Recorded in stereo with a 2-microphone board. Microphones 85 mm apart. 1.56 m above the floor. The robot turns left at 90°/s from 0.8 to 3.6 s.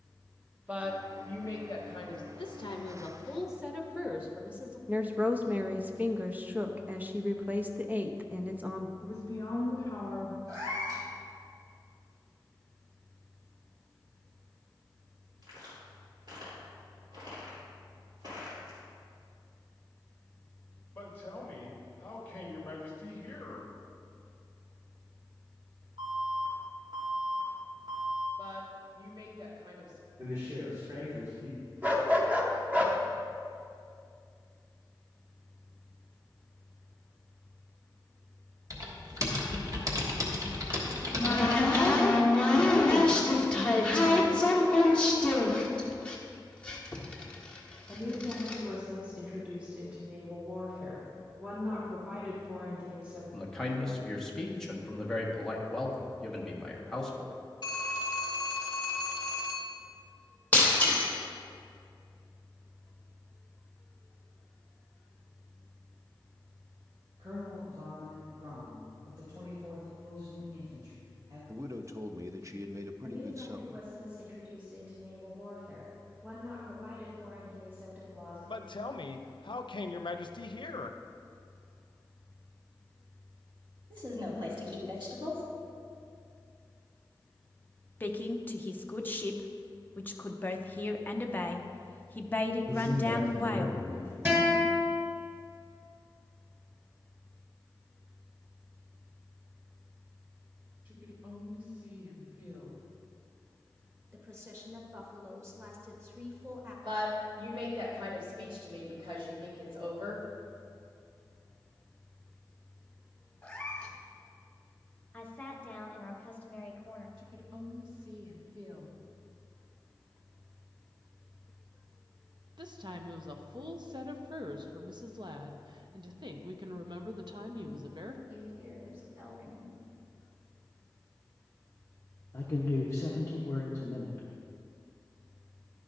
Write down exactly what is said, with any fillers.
But you make that kind of This time it was a full set of furs for Missus Nurse Rosemary's fingers shook as she replaced the eighth in its envelope. It was beyond the power. But tell me, how came your majesty here? But you make that kind of And the ship strangers keep. Mein Herr, Ihre Majestät halt zum still. A new tactic was thus introduced into naval warfare, one not provided for until the seventh. From the kindness of your speech and from the very polite welcome given me by your houseboy. Colonel Wagner Grom of the twenty-fourth Posen Infantry. The widow told me that she had made a pretty good sum. A new tactic was thus introduced into naval warfare, one not provided for under the accepted laws. But tell me, how came your majesty here? This is no place to keep vegetables. Speaking to his good ship, which could both hear and obey, he bade it run down the whale. She could only see and feel. The procession of buffaloes lasted three full hours. But you make that kind of speech to me because you think it's over? I sat down in our customary corner. She could only see and feel. This time it was a full set of furs for Missus Ladd, and to think we can remember the time he was a very few years elder. I can do seventy words a minute.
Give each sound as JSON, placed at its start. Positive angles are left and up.
{"t": 0.7, "sound": "a woman speaking", "azimuth_deg": -160, "distance_m": 1.1}
{"t": 2.4, "sound": "a woman speaking", "azimuth_deg": 95, "distance_m": 0.8}
{"t": 4.9, "sound": "a woman speaking", "side_deg": -20, "distance_m": 0.7}
{"t": 9.0, "sound": "a woman speaking", "side_deg": 40, "distance_m": 3.5}
{"t": 10.5, "sound": "a cat meowing", "side_deg": -50, "distance_m": 1.7}
{"t": 15.4, "sound": "a crack", "side_deg": -60, "distance_m": 3.0}
{"t": 20.9, "sound": "a man speaking", "side_deg": 25, "distance_m": 3.0}
{"t": 26.0, "sound": "an alarm", "side_deg": -75, "distance_m": 3.0}
{"t": 28.4, "sound": "a woman speaking", "side_deg": -60, "distance_m": 1.8}
{"t": 30.2, "sound": "a man speaking", "side_deg": -35, "distance_m": 2.0}
{"t": 31.8, "sound": "a dog barking", "side_deg": -20, "distance_m": 1.1}
{"t": 38.7, "sound": "typing on a keyboard", "side_deg": -45, "distance_m": 1.3}
{"t": 40.9, "sound": "a cupboard door", "side_deg": 15, "distance_m": 1.4}
{"t": 47.9, "sound": "a woman speaking", "side_deg": -20, "distance_m": 1.7}
{"t": 53.3, "sound": "a man speaking", "side_deg": 5, "distance_m": 1.4}
{"t": 57.6, "sound": "a phone ringing", "side_deg": 50, "distance_m": 1.3}
{"t": 60.5, "sound": "breaking glass", "side_deg": 20, "distance_m": 3.0}
{"t": 67.2, "sound": "a man speaking", "side_deg": -85, "distance_m": 2.5}
{"t": 71.5, "sound": "a man speaking", "side_deg": -40, "distance_m": 0.6}
{"t": 73.0, "sound": "a woman speaking", "side_deg": -25, "distance_m": 1.9}
{"t": 78.5, "sound": "a man speaking", "side_deg": 70, "distance_m": 0.6}
{"t": 83.9, "sound": "a woman speaking", "side_deg": -75, "distance_m": 2.5}
{"t": 88.0, "sound": "a woman speaking", "side_deg": 20, "distance_m": 0.7}
{"t": 92.7, "sound": "a man speaking", "side_deg": 35, "distance_m": 2.5}
{"t": 94.2, "sound": "a guitar", "side_deg": -25, "distance_m": 2.0}
{"t": 100.8, "sound": "a woman speaking", "side_deg": -20, "distance_m": 3.0}
{"t": 104.1, "sound": "a woman speaking", "side_deg": -35, "distance_m": 1.6}
{"t": 106.8, "sound": "a woman speaking", "side_deg": -90, "distance_m": 3.0}
{"t": 113.4, "sound": "a cat meowing", "side_deg": 15, "distance_m": 1.0}
{"t": 115.1, "sound": "a woman speaking", "side_deg": 20, "distance_m": 1.2}
{"t": 117.2, "sound": "a woman speaking", "side_deg": -65, "distance_m": 1.8}
{"t": 122.6, "sound": "a woman speaking", "side_deg": -65, "distance_m": 0.7}
{"t": 128.3, "sound": "a woman speaking", "side_deg": -25, "distance_m": 3.0}
{"t": 132.3, "sound": "a man speaking", "side_deg": 35, "distance_m": 0.9}